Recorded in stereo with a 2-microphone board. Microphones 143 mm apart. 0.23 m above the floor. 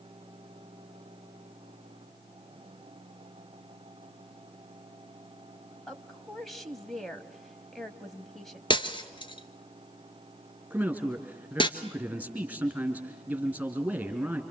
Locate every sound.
5.9 s a woman speaking: centre (ahead or behind), 1.1 m
8.7 s breaking glass: 35° left (ahead or behind), 1.3 m
10.7 s a man speaking: 10° right (ahead or behind), 3 m